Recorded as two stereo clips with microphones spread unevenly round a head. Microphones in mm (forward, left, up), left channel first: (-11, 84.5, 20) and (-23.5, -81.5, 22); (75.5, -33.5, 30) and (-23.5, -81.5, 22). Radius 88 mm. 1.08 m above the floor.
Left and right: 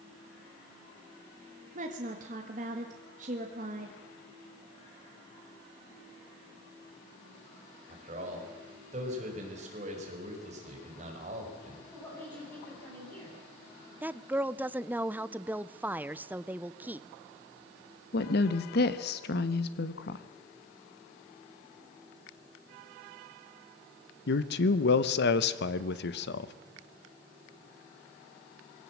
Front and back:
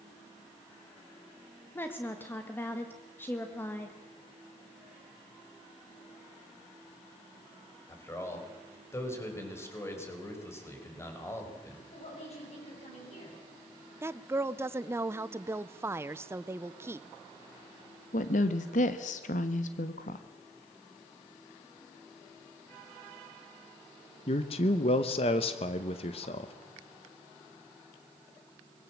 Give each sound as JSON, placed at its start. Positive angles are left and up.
{"t": 1.8, "sound": "a woman speaking", "azimuth_deg": -45, "distance_m": 1.5}
{"t": 7.9, "sound": "a man speaking", "azimuth_deg": -40, "distance_m": 4.5}
{"t": 11.9, "sound": "a woman speaking", "azimuth_deg": 5, "distance_m": 9.0}
{"t": 14.0, "sound": "a woman speaking", "azimuth_deg": -165, "distance_m": 0.6}
{"t": 18.1, "sound": "a woman speaking", "azimuth_deg": 50, "distance_m": 1.2}
{"t": 24.3, "sound": "a man speaking", "azimuth_deg": 70, "distance_m": 1.0}